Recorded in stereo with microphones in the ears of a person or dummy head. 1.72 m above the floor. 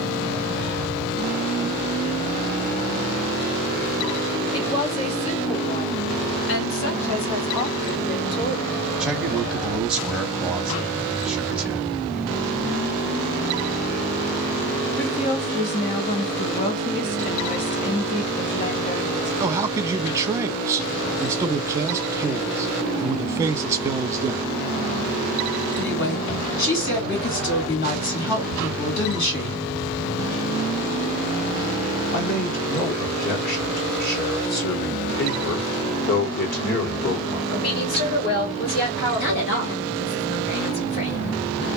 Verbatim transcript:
It was a simple one, and such as has often been told. Chucky looked at the little square closet and shook his head. Ruffield was now one of the wealthiest and most envied of landowners. Oh, how could you betray us and still be clasped hands and with a face that spells death? Anyway, she said we could still be nice and help people, didn't she? I made no objection to the sheriff serving the paper, though it nearly broke my heart. Meaning serve it well was yet powerful. Not at all.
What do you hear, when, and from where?
4.5 s a woman speaking: 25° left (ahead or behind), 1.6 m; by 8.8 s 55° left (ahead or behind), 1.6 m
9.0 s a man speaking: 5° right (ahead or behind), 0.8 m
15.0 s a woman speaking: 25° left (ahead or behind), 0.5 m
19.4 s a man speaking: 15° right (ahead or behind), 0.8 m
25.8 s a woman speaking: 65° left (ahead or behind), 2.5 m
32.1 s a man speaking: 50° left (ahead or behind), 1.4 m
37.5 s a woman speaking: 60° left (ahead or behind), 2.5 m
39.2 s a woman speaking: 60° left (ahead or behind), 1.1 m